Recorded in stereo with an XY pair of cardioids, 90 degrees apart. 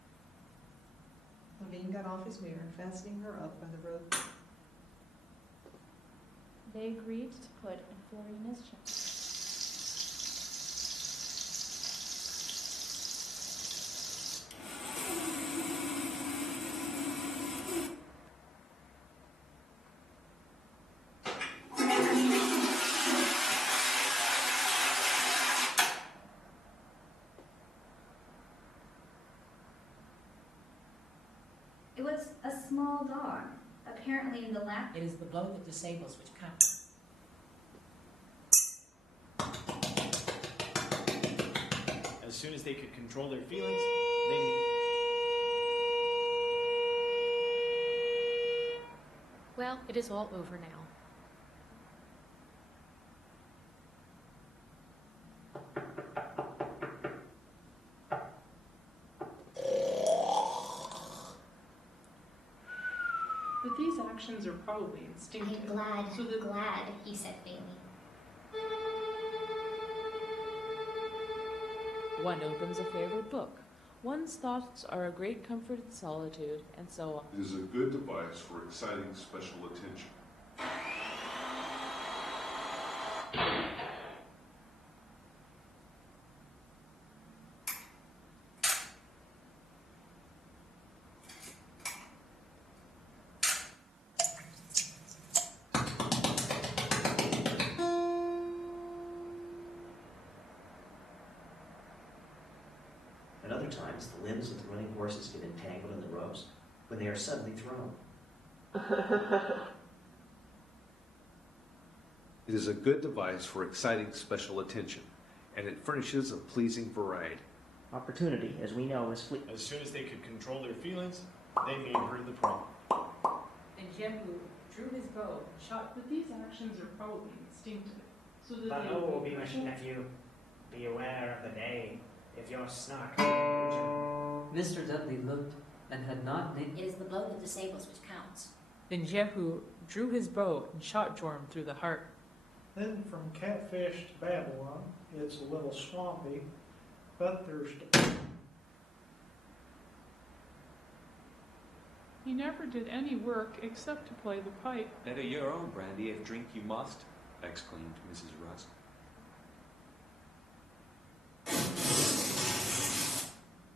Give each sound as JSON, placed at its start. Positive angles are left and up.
{"t": 1.6, "sound": "a woman speaking", "azimuth_deg": 15, "distance_m": 3.0}
{"t": 4.1, "sound": "breaking glass", "azimuth_deg": 20, "distance_m": 2.5}
{"t": 6.7, "sound": "a woman speaking", "azimuth_deg": -15, "distance_m": 1.1}
{"t": 8.9, "sound": "frying", "azimuth_deg": -25, "distance_m": 1.1}
{"t": 14.5, "sound": "sawing", "azimuth_deg": 55, "distance_m": 0.8}
{"t": 21.2, "sound": "a toilet flushing", "azimuth_deg": 45, "distance_m": 4.0}
{"t": 25.8, "sound": "breaking glass", "azimuth_deg": 20, "distance_m": 3.0}
{"t": 32.0, "sound": "a woman speaking", "azimuth_deg": 55, "distance_m": 4.0}
{"t": 34.9, "sound": "a woman speaking", "azimuth_deg": -55, "distance_m": 1.3}
{"t": 36.6, "sound": "hammering", "azimuth_deg": -35, "distance_m": 1.2}
{"t": 39.4, "sound": "a clap", "azimuth_deg": 50, "distance_m": 1.6}
{"t": 42.2, "sound": "a man speaking", "azimuth_deg": 60, "distance_m": 1.0}
{"t": 43.5, "sound": "a violin", "azimuth_deg": 25, "distance_m": 2.5}
{"t": 49.6, "sound": "a woman speaking", "azimuth_deg": -20, "distance_m": 0.6}
{"t": 55.5, "sound": "knocking", "azimuth_deg": 10, "distance_m": 1.1}
{"t": 59.6, "sound": "snoring", "azimuth_deg": 20, "distance_m": 0.9}
{"t": 63.6, "sound": "a woman speaking", "azimuth_deg": 5, "distance_m": 1.7}
{"t": 65.4, "sound": "a woman speaking", "azimuth_deg": 60, "distance_m": 2.0}
{"t": 68.5, "sound": "a violin", "azimuth_deg": 25, "distance_m": 2.5}
{"t": 72.2, "sound": "a woman speaking", "azimuth_deg": 25, "distance_m": 0.6}
{"t": 77.3, "sound": "a man speaking", "azimuth_deg": 25, "distance_m": 2.5}
{"t": 80.6, "sound": "a blender", "azimuth_deg": 35, "distance_m": 4.0}
{"t": 83.3, "sound": "a gunshot", "azimuth_deg": 30, "distance_m": 4.0}
{"t": 87.7, "sound": "a camera shutter", "azimuth_deg": 35, "distance_m": 3.5}
{"t": 94.2, "sound": "dripping", "azimuth_deg": -40, "distance_m": 0.6}
{"t": 95.7, "sound": "a clap", "azimuth_deg": 45, "distance_m": 2.5}
{"t": 97.8, "sound": "a guitar", "azimuth_deg": 45, "distance_m": 1.3}
{"t": 103.4, "sound": "a man speaking", "azimuth_deg": 30, "distance_m": 3.5}
{"t": 108.7, "sound": "laughter", "azimuth_deg": -25, "distance_m": 0.7}
{"t": 112.5, "sound": "a man speaking", "azimuth_deg": 45, "distance_m": 0.7}
{"t": 117.9, "sound": "a man speaking", "azimuth_deg": -20, "distance_m": 0.7}
{"t": 119.5, "sound": "a man speaking", "azimuth_deg": -5, "distance_m": 1.7}
{"t": 121.6, "sound": "a pop", "azimuth_deg": 20, "distance_m": 1.3}
{"t": 123.8, "sound": "a woman speaking", "azimuth_deg": 55, "distance_m": 4.0}
{"t": 126.0, "sound": "a woman speaking", "azimuth_deg": 25, "distance_m": 2.5}
{"t": 128.6, "sound": "a man speaking", "azimuth_deg": 30, "distance_m": 4.0}
{"t": 133.2, "sound": "a guitar", "azimuth_deg": 55, "distance_m": 2.5}
{"t": 134.5, "sound": "a man speaking", "azimuth_deg": 55, "distance_m": 2.5}
{"t": 136.8, "sound": "a woman speaking", "azimuth_deg": 25, "distance_m": 2.5}
{"t": 138.9, "sound": "a woman speaking", "azimuth_deg": 5, "distance_m": 0.7}
{"t": 142.8, "sound": "a man speaking", "azimuth_deg": 25, "distance_m": 2.0}
{"t": 147.9, "sound": "a door slam", "azimuth_deg": 40, "distance_m": 1.6}
{"t": 152.2, "sound": "a woman speaking", "azimuth_deg": -15, "distance_m": 0.8}
{"t": 155.0, "sound": "a man speaking", "azimuth_deg": -10, "distance_m": 1.2}
{"t": 161.5, "sound": "tearing paper", "azimuth_deg": 25, "distance_m": 2.5}